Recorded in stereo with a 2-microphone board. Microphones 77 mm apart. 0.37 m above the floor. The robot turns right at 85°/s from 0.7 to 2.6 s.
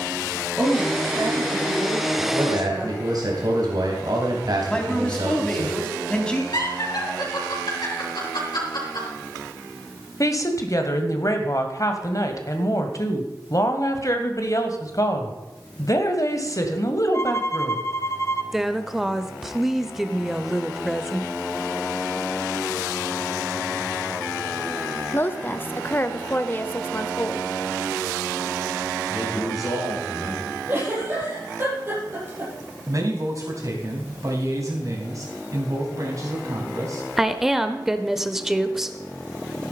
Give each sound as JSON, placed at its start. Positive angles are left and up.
{"t": 0.6, "sound": "a woman speaking", "azimuth_deg": -175, "distance_m": 9.0}
{"t": 2.2, "sound": "a man speaking", "azimuth_deg": -130, "distance_m": 2.5}
{"t": 4.7, "sound": "a man speaking", "side_deg": 15, "distance_m": 3.5}
{"t": 6.5, "sound": "laughter", "side_deg": 70, "distance_m": 5.0}
{"t": 10.2, "sound": "a woman speaking", "side_deg": 45, "distance_m": 1.9}
{"t": 17.1, "sound": "a violin", "side_deg": 40, "distance_m": 0.9}
{"t": 18.5, "sound": "a woman speaking", "side_deg": -5, "distance_m": 0.9}
{"t": 25.1, "sound": "a woman speaking", "side_deg": 30, "distance_m": 0.9}
{"t": 29.1, "sound": "a man speaking", "side_deg": 0, "distance_m": 7.5}
{"t": 30.7, "sound": "a giggle", "side_deg": -30, "distance_m": 7.0}
{"t": 32.9, "sound": "a man speaking", "side_deg": -45, "distance_m": 3.5}
{"t": 37.2, "sound": "a woman speaking", "side_deg": -5, "distance_m": 0.9}